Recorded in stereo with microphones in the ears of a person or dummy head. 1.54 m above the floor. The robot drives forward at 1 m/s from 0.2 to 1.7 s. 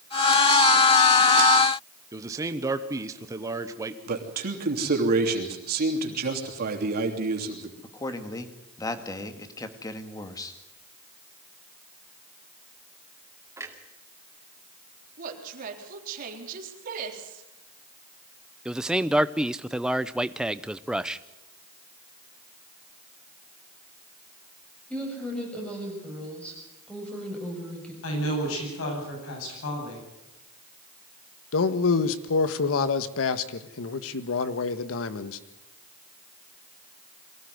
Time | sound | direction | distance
2.1 | a man speaking | 15° right (ahead or behind) | 1.1 m
4.1 | a man speaking | 55° right (ahead or behind) | 3 m
7.8 | a man speaking | 20° left (ahead or behind) | 2 m
13.6 | a clunk | 15° right (ahead or behind) | 2.5 m
15.2 | a woman speaking | 50° right (ahead or behind) | 4 m
18.6 | a man speaking | 5° right (ahead or behind) | 0.6 m
24.9 | a woman speaking | 5° left (ahead or behind) | 7.5 m
28.0 | a woman speaking | 80° left | 9.5 m
31.5 | a man speaking | 75° left (ahead or behind) | 1.6 m